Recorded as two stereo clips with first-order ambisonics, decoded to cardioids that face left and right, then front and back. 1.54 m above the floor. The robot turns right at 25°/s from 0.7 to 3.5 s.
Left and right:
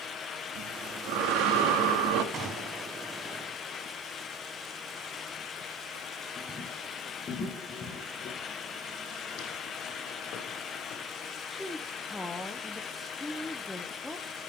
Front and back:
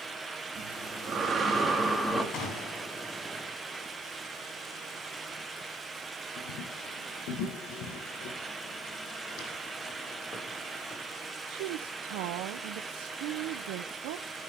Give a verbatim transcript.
She's tall and extremely graceful,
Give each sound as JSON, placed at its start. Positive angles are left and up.
{"t": 0.6, "sound": "breathing", "azimuth_deg": -120, "distance_m": 2.0}
{"t": 2.3, "sound": "a gunshot", "azimuth_deg": -35, "distance_m": 3.0}
{"t": 6.4, "sound": "footsteps", "azimuth_deg": 15, "distance_m": 4.0}
{"t": 11.5, "sound": "a woman speaking", "azimuth_deg": 175, "distance_m": 0.8}